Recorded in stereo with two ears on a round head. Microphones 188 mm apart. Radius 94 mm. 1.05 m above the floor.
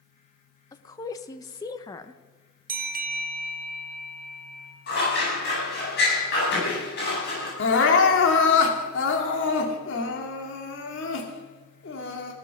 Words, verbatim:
Of course you see her.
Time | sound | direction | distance
0.7 | a woman speaking | 15° left (ahead or behind) | 0.9 m
2.7 | a bell | 45° right (ahead or behind) | 2 m
4.9 | scissors | 50° left (ahead or behind) | 8.5 m
7.6 | crying | 60° left (ahead or behind) | 2.5 m